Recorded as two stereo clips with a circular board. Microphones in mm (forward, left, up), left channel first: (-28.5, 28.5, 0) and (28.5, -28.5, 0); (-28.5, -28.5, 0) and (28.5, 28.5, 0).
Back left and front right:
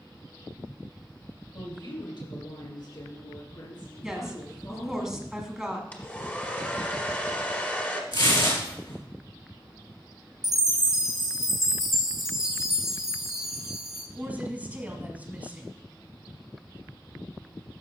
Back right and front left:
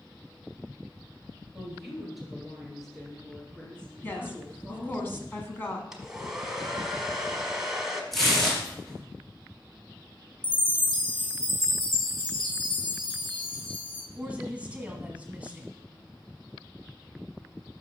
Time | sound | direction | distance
1.5 | a woman speaking | 130° left | 3 m
4.0 | a woman speaking | 125° right | 1.3 m
5.9 | a hair dryer | 120° left | 1.3 m
8.1 | tearing paper | 135° left | 3.5 m
10.4 | a chime | 130° right | 1.6 m
14.2 | a woman speaking | 5° right | 1.2 m